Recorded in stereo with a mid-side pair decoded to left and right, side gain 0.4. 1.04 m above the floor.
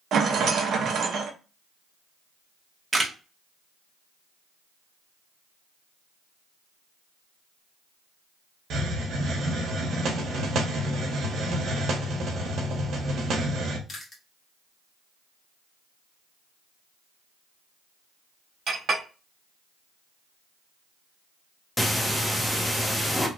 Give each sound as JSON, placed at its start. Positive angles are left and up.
{"t": 0.1, "sound": "a rattle", "azimuth_deg": -65, "distance_m": 0.7}
{"t": 2.9, "sound": "a camera shutter", "azimuth_deg": -25, "distance_m": 1.0}
{"t": 8.7, "sound": "a hiss", "azimuth_deg": -65, "distance_m": 1.1}
{"t": 13.9, "sound": "chewing", "azimuth_deg": 45, "distance_m": 1.1}
{"t": 18.7, "sound": "a clink", "azimuth_deg": -55, "distance_m": 1.7}
{"t": 21.8, "sound": "breathing", "azimuth_deg": 10, "distance_m": 1.0}